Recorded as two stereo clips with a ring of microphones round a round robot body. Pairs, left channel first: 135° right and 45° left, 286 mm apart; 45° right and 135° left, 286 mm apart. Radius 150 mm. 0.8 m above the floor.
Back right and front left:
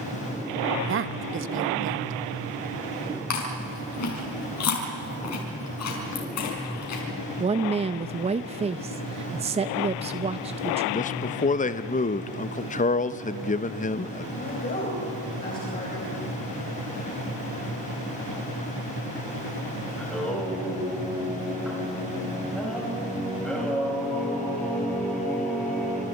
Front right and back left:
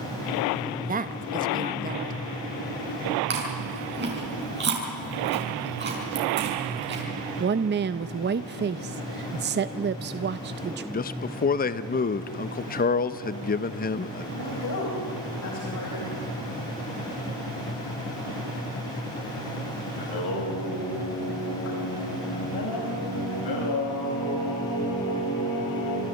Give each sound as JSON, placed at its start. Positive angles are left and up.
{"t": 0.8, "sound": "a woman speaking", "azimuth_deg": 80, "distance_m": 0.8}
{"t": 3.3, "sound": "chewing", "azimuth_deg": -170, "distance_m": 5.5}
{"t": 7.4, "sound": "a woman speaking", "azimuth_deg": 105, "distance_m": 0.5}
{"t": 10.9, "sound": "a man speaking", "azimuth_deg": -85, "distance_m": 0.7}
{"t": 14.3, "sound": "a woman speaking", "azimuth_deg": -75, "distance_m": 4.0}
{"t": 20.0, "sound": "singing", "azimuth_deg": -45, "distance_m": 6.0}